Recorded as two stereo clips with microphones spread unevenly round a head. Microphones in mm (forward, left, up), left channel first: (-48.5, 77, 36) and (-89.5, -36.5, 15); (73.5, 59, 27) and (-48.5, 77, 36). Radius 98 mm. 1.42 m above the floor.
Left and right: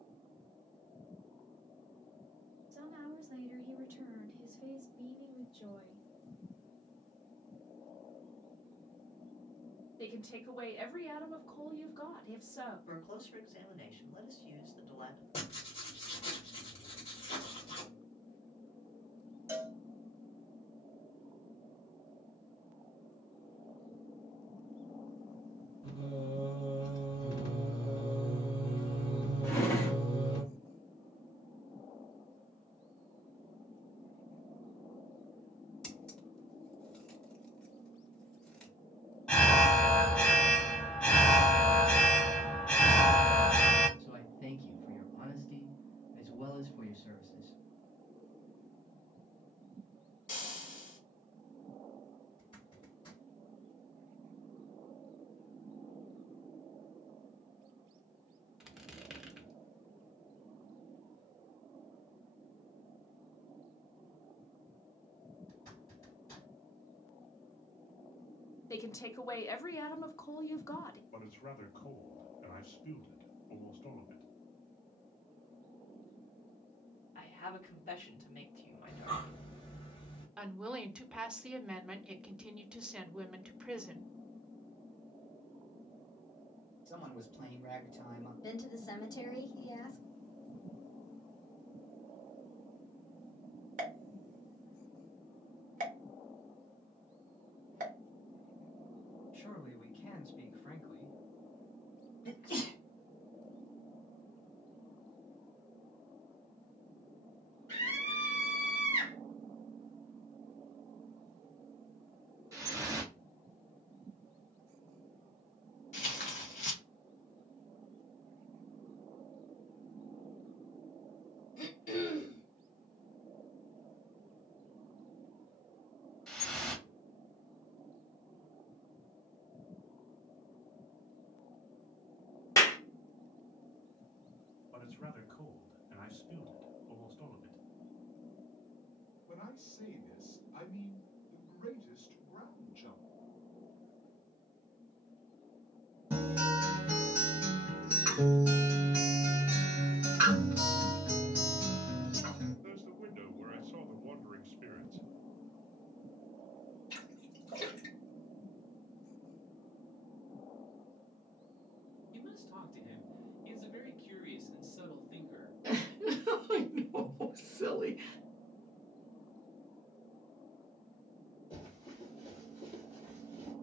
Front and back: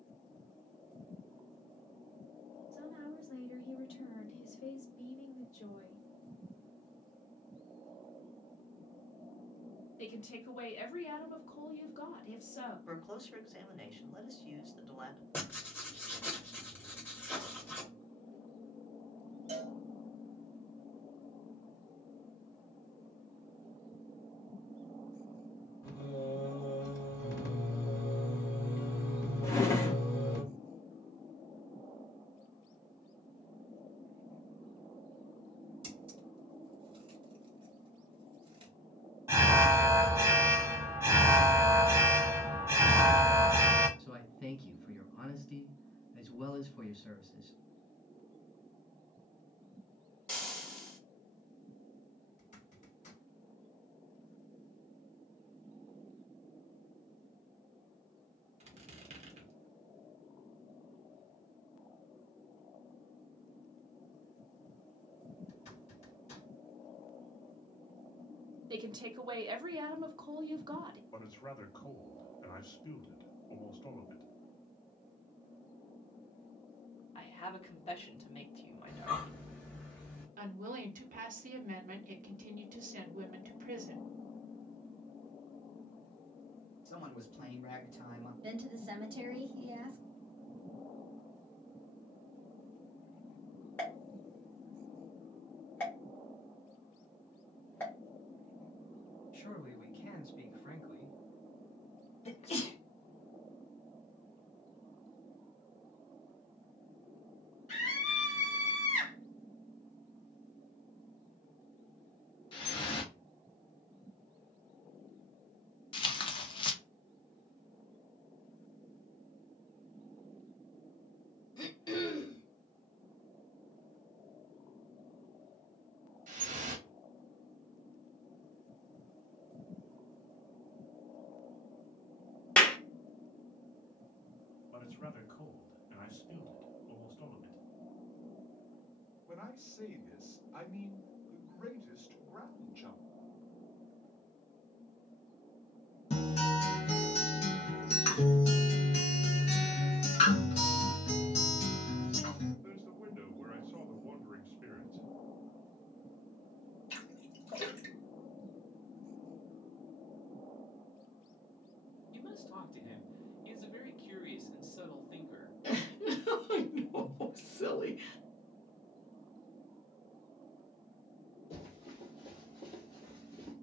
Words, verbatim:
Some hours later he returned, his face beaming with joy. They can take away every atom of coal you've got, if so. For a closer examination, let us use the dilapidation. Thank you for your honesty as well as for your services. They can take away every atom of coal you've got. But it's rather cold, and I've spilled it, almost all of it. I have a confession to make to you, my darling. Unwilling to pass the amendment, it continued to send women to prison. Someone was playing ragtime. Been to the cemetery, he asked. Surely we can speak frankly. But it's rather cold, and I've spilled it, almost all of it. When I say this, I mean the greatest ground jump. There's the window where I saw the wandering spirits. You must talk to him. He is a very curious and subtle thinker. I know, silly.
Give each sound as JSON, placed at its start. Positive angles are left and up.
{"t": 2.7, "sound": "a woman speaking", "azimuth_deg": -105, "distance_m": 0.8}
{"t": 10.0, "sound": "a woman speaking", "azimuth_deg": 5, "distance_m": 0.9}
{"t": 12.9, "sound": "a man speaking", "azimuth_deg": 80, "distance_m": 1.2}
{"t": 15.3, "sound": "writing", "azimuth_deg": 65, "distance_m": 1.5}
{"t": 19.5, "sound": "a cowbell", "azimuth_deg": -170, "distance_m": 0.6}
{"t": 25.8, "sound": "singing", "azimuth_deg": 55, "distance_m": 1.4}
{"t": 29.4, "sound": "a drawer", "azimuth_deg": 45, "distance_m": 0.8}
{"t": 35.8, "sound": "scissors", "azimuth_deg": 145, "distance_m": 0.8}
{"t": 39.3, "sound": "an alarm", "azimuth_deg": 130, "distance_m": 0.5}
{"t": 44.0, "sound": "a man speaking", "azimuth_deg": 75, "distance_m": 1.5}
{"t": 50.3, "sound": "frying", "azimuth_deg": 75, "distance_m": 1.3}
{"t": 52.4, "sound": "a zipper", "azimuth_deg": 10, "distance_m": 1.5}
{"t": 58.6, "sound": "a squeak", "azimuth_deg": 160, "distance_m": 0.7}
{"t": 65.5, "sound": "a zipper", "azimuth_deg": 10, "distance_m": 1.5}
{"t": 68.7, "sound": "a woman speaking", "azimuth_deg": 125, "distance_m": 0.6}
{"t": 71.1, "sound": "a man speaking", "azimuth_deg": 50, "distance_m": 1.0}
{"t": 77.2, "sound": "a woman speaking", "azimuth_deg": 25, "distance_m": 1.1}
{"t": 78.9, "sound": "breathing", "azimuth_deg": 70, "distance_m": 1.5}
{"t": 80.4, "sound": "a woman speaking", "azimuth_deg": 165, "distance_m": 0.7}
{"t": 86.8, "sound": "a man speaking", "azimuth_deg": -5, "distance_m": 1.2}
{"t": 88.4, "sound": "a woman speaking", "azimuth_deg": 120, "distance_m": 0.8}
{"t": 93.8, "sound": "a pop", "azimuth_deg": -90, "distance_m": 0.7}
{"t": 99.3, "sound": "a man speaking", "azimuth_deg": -15, "distance_m": 1.1}
{"t": 102.2, "sound": "a sneeze", "azimuth_deg": 30, "distance_m": 1.2}
{"t": 107.7, "sound": "a scream", "azimuth_deg": -5, "distance_m": 1.3}
{"t": 112.5, "sound": "dripping", "azimuth_deg": -50, "distance_m": 0.6}
{"t": 115.9, "sound": "tearing paper", "azimuth_deg": 40, "distance_m": 0.5}
{"t": 121.6, "sound": "throat clearing", "azimuth_deg": 50, "distance_m": 1.0}
{"t": 126.3, "sound": "dripping", "azimuth_deg": 160, "distance_m": 0.8}
{"t": 132.6, "sound": "a clap", "azimuth_deg": 70, "distance_m": 0.5}
{"t": 134.7, "sound": "a man speaking", "azimuth_deg": 5, "distance_m": 1.5}
{"t": 139.3, "sound": "a man speaking", "azimuth_deg": 75, "distance_m": 1.2}
{"t": 146.1, "sound": "a guitar", "azimuth_deg": -25, "distance_m": 0.7}
{"t": 152.6, "sound": "a man speaking", "azimuth_deg": -110, "distance_m": 0.6}
{"t": 156.9, "sound": "a splash", "azimuth_deg": 20, "distance_m": 1.5}
{"t": 162.1, "sound": "a man speaking", "azimuth_deg": 40, "distance_m": 1.2}
{"t": 165.6, "sound": "a giggle", "azimuth_deg": -45, "distance_m": 0.9}
{"t": 171.5, "sound": "running footsteps", "azimuth_deg": 5, "distance_m": 1.9}